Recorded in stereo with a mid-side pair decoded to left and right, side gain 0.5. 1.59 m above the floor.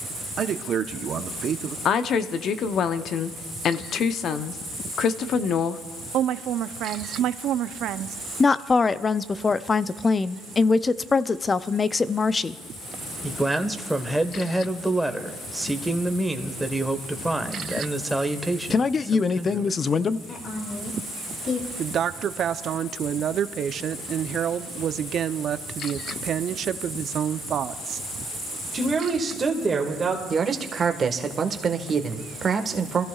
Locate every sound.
0.4 s a man speaking: 50° right, 0.9 m
1.9 s a woman speaking: 60° left, 0.8 m
6.1 s a woman speaking: 70° right, 0.7 m
8.4 s a woman speaking: 30° left, 0.5 m
13.2 s a man speaking: 5° right, 1.4 m
18.7 s a man speaking: 40° left, 0.6 m
20.3 s a woman speaking: 50° left, 8 m
21.8 s a woman speaking: 55° right, 0.7 m
28.7 s a woman speaking: 30° right, 2.0 m
30.3 s a man speaking: 35° right, 1.5 m